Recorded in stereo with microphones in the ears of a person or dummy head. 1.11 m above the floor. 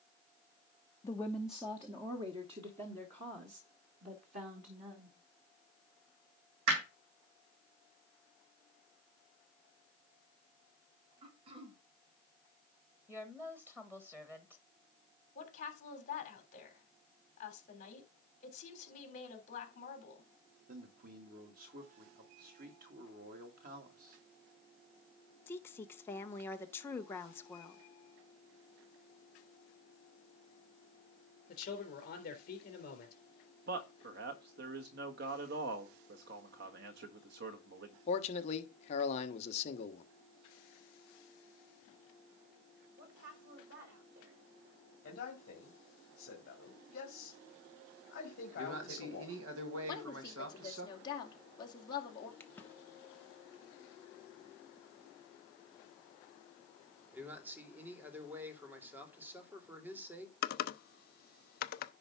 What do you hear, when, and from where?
1.0 s a woman speaking: 20° left (ahead or behind), 0.6 m; by 5.2 s 40° right (ahead or behind), 2.5 m
6.7 s hammering: 60° right (ahead or behind), 3.5 m
11.2 s throat clearing: 35° right (ahead or behind), 1.7 m
13.1 s a woman speaking: 5° right (ahead or behind), 1.2 m
15.3 s a woman speaking: 45° left (ahead or behind), 3.5 m
20.7 s a man speaking: 45° right (ahead or behind), 2 m
25.5 s a woman speaking: 10° left (ahead or behind), 0.9 m
31.5 s a man speaking: 55° left (ahead or behind), 3.5 m
33.7 s a man speaking: 55° right (ahead or behind), 1.5 m
38.1 s a man speaking: 35° left (ahead or behind), 1.1 m
43.0 s a woman speaking: 55° right (ahead or behind), 4.5 m
45.0 s a man speaking: 55° left (ahead or behind), 2 m
48.5 s a man speaking: 70° right (ahead or behind), 1.9 m
49.9 s a woman speaking: 25° left (ahead or behind), 2.5 m
52.4 s a splash: 10° left (ahead or behind), 1.1 m
57.1 s a man speaking: 10° right (ahead or behind), 2.5 m
60.4 s typing on a keyboard: 55° left (ahead or behind), 0.6 m